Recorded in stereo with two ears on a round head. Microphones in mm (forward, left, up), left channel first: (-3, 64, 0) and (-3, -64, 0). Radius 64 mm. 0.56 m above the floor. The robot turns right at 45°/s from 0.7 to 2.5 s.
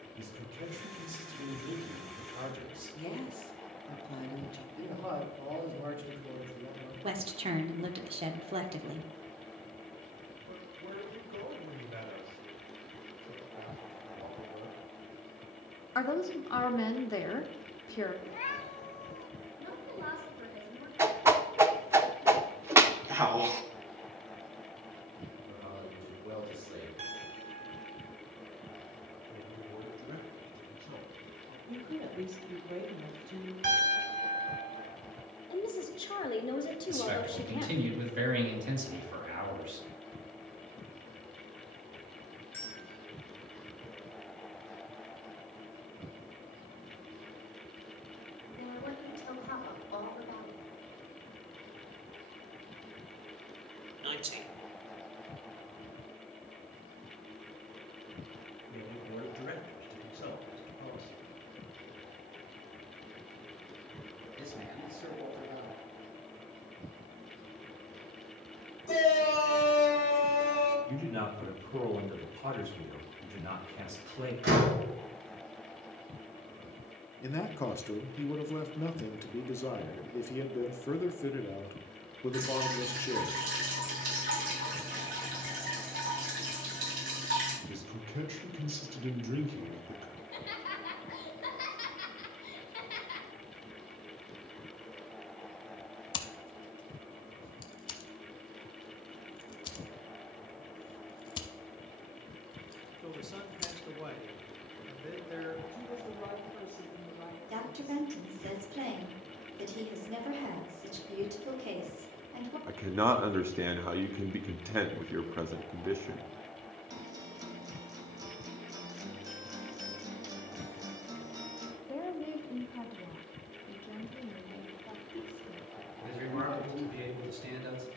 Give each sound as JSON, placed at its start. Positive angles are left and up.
{"t": 0.2, "sound": "a man speaking", "azimuth_deg": -120, "distance_m": 1.9}
{"t": 2.9, "sound": "a woman speaking", "side_deg": 30, "distance_m": 1.3}
{"t": 4.8, "sound": "a man speaking", "side_deg": -15, "distance_m": 2.0}
{"t": 7.0, "sound": "a woman speaking", "side_deg": -40, "distance_m": 0.9}
{"t": 10.5, "sound": "a man speaking", "side_deg": -65, "distance_m": 2.0}
{"t": 15.9, "sound": "a woman speaking", "side_deg": 25, "distance_m": 1.0}
{"t": 18.2, "sound": "a cat meowing", "side_deg": 45, "distance_m": 0.6}
{"t": 19.6, "sound": "a woman speaking", "side_deg": -65, "distance_m": 3.0}
{"t": 21.0, "sound": "a whoosh", "side_deg": -20, "distance_m": 0.5}
{"t": 25.5, "sound": "a man speaking", "side_deg": -70, "distance_m": 3.5}
{"t": 27.0, "sound": "a piano", "side_deg": -45, "distance_m": 2.0}
{"t": 29.3, "sound": "a man speaking", "side_deg": -30, "distance_m": 3.0}
{"t": 31.7, "sound": "a woman speaking", "side_deg": -60, "distance_m": 2.0}
{"t": 33.6, "sound": "a piano", "side_deg": -60, "distance_m": 2.5}
{"t": 35.5, "sound": "a woman speaking", "side_deg": 35, "distance_m": 1.2}
{"t": 36.9, "sound": "a man speaking", "side_deg": -60, "distance_m": 3.0}
{"t": 42.5, "sound": "a bell", "side_deg": 15, "distance_m": 1.7}
{"t": 48.6, "sound": "a woman speaking", "side_deg": 60, "distance_m": 2.0}
{"t": 54.0, "sound": "a man speaking", "side_deg": -40, "distance_m": 0.8}
{"t": 58.7, "sound": "a man speaking", "side_deg": 70, "distance_m": 2.5}
{"t": 64.4, "sound": "a man speaking", "side_deg": -65, "distance_m": 3.5}
{"t": 68.9, "sound": "a shout", "side_deg": 50, "distance_m": 2.5}
{"t": 70.9, "sound": "a man speaking", "side_deg": -55, "distance_m": 3.5}
{"t": 74.4, "sound": "a door slam", "side_deg": -85, "distance_m": 3.0}
{"t": 77.2, "sound": "a man speaking", "side_deg": 20, "distance_m": 0.7}
{"t": 82.3, "sound": "dripping", "side_deg": -70, "distance_m": 2.5}
{"t": 87.7, "sound": "a man speaking", "side_deg": -45, "distance_m": 1.3}
{"t": 90.2, "sound": "laughter", "side_deg": 60, "distance_m": 1.6}
{"t": 96.1, "sound": "scissors", "side_deg": 35, "distance_m": 0.8}
{"t": 103.0, "sound": "a man speaking", "side_deg": -5, "distance_m": 1.1}
{"t": 105.7, "sound": "a woman speaking", "side_deg": 15, "distance_m": 1.8}
{"t": 107.5, "sound": "a woman speaking", "side_deg": -50, "distance_m": 1.8}
{"t": 112.7, "sound": "a man speaking", "side_deg": -15, "distance_m": 0.6}
{"t": 116.9, "sound": "a guitar", "side_deg": -25, "distance_m": 0.9}
{"t": 121.8, "sound": "a woman speaking", "side_deg": 15, "distance_m": 0.8}
{"t": 126.0, "sound": "a man speaking", "side_deg": -75, "distance_m": 3.5}